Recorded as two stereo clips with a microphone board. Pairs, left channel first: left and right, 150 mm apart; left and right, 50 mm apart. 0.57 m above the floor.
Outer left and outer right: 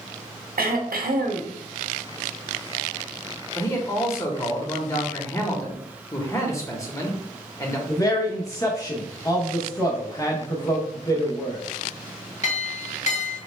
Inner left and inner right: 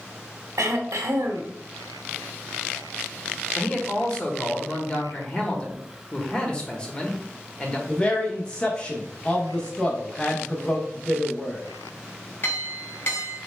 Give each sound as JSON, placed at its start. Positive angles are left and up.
{"t": 0.6, "sound": "throat clearing", "side_deg": -80, "distance_m": 0.6}
{"t": 3.5, "sound": "a man speaking", "side_deg": 20, "distance_m": 0.9}
{"t": 7.9, "sound": "a man speaking", "side_deg": 25, "distance_m": 0.6}
{"t": 12.4, "sound": "a clink", "side_deg": 50, "distance_m": 1.1}